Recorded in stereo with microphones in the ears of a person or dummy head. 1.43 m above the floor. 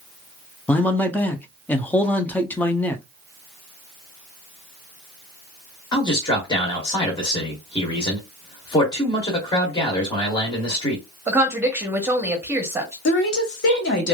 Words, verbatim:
Climb on my back and hold on tight to my neck. I'll just drop down outside of the city, he reasoned, for too much of a crowd gathers when I land in the street. A contradiction which only appears such. There ain't a thing I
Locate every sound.
0.7 s a man speaking: 15° left (ahead or behind), 0.5 m
5.9 s a man speaking: 20° left (ahead or behind), 1.0 m
11.3 s a woman speaking: 20° right (ahead or behind), 0.8 m
13.1 s a woman speaking: 60° left (ahead or behind), 1.0 m